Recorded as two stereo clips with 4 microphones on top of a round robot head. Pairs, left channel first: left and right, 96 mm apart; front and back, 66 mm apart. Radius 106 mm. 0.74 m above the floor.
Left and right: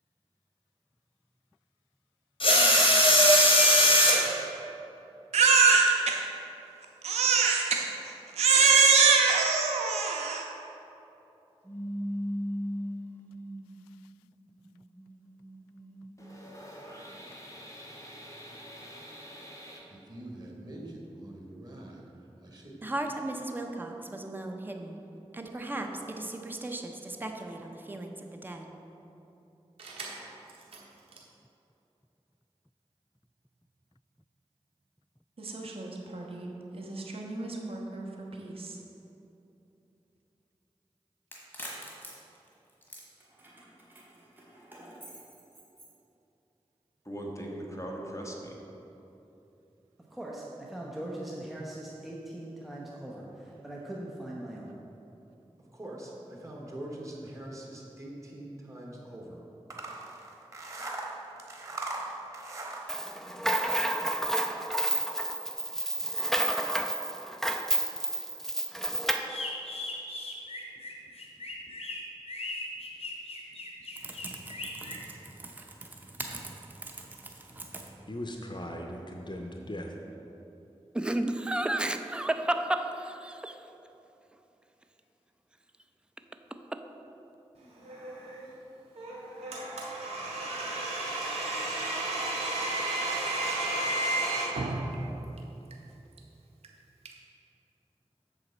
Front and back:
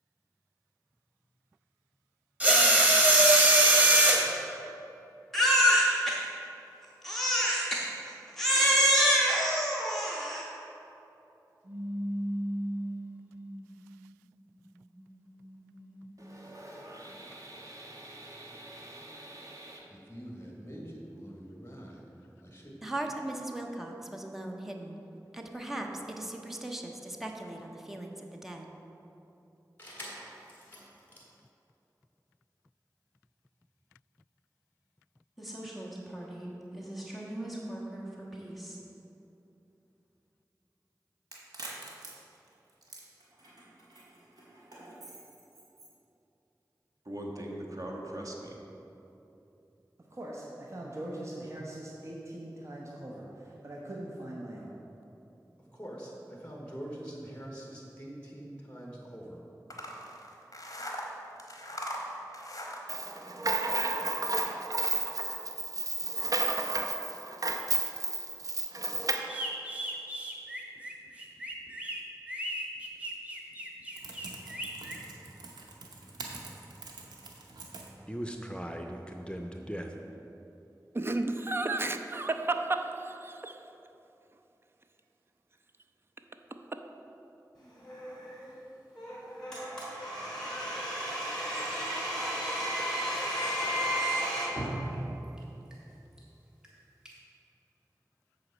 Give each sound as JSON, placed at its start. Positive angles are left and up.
{"t": 2.4, "sound": "a drill", "azimuth_deg": 110, "distance_m": 1.7}
{"t": 5.3, "sound": "a baby crying", "azimuth_deg": -90, "distance_m": 0.6}
{"t": 11.6, "sound": "a pop", "azimuth_deg": 140, "distance_m": 1.2}
{"t": 16.2, "sound": "sawing", "azimuth_deg": 145, "distance_m": 1.3}
{"t": 19.9, "sound": "a man speaking", "azimuth_deg": -50, "distance_m": 1.4}
{"t": 22.8, "sound": "a woman speaking", "azimuth_deg": -105, "distance_m": 0.7}
{"t": 29.8, "sound": "keys jangling", "azimuth_deg": -65, "distance_m": 1.2}
{"t": 35.4, "sound": "a woman speaking", "azimuth_deg": -95, "distance_m": 1.2}
{"t": 41.3, "sound": "a crack", "azimuth_deg": 160, "distance_m": 1.2}
{"t": 43.2, "sound": "keys jangling", "azimuth_deg": -160, "distance_m": 2.0}
{"t": 47.0, "sound": "a man speaking", "azimuth_deg": 150, "distance_m": 1.2}
{"t": 50.0, "sound": "a man speaking", "azimuth_deg": 180, "distance_m": 1.0}
{"t": 55.6, "sound": "a man speaking", "azimuth_deg": -60, "distance_m": 1.2}
{"t": 59.7, "sound": "a zipper", "azimuth_deg": -35, "distance_m": 0.9}
{"t": 62.9, "sound": "a rattle", "azimuth_deg": 175, "distance_m": 0.6}
{"t": 69.3, "sound": "a bird", "azimuth_deg": 105, "distance_m": 1.0}
{"t": 74.0, "sound": "typing on a keyboard", "azimuth_deg": -165, "distance_m": 0.7}
{"t": 78.1, "sound": "a man speaking", "azimuth_deg": 70, "distance_m": 0.6}
{"t": 81.0, "sound": "laughter", "azimuth_deg": -165, "distance_m": 0.5}
{"t": 87.5, "sound": "a squeak", "azimuth_deg": -85, "distance_m": 1.9}
{"t": 89.5, "sound": "a blender", "azimuth_deg": -85, "distance_m": 1.6}
{"t": 94.5, "sound": "dripping", "azimuth_deg": -100, "distance_m": 0.7}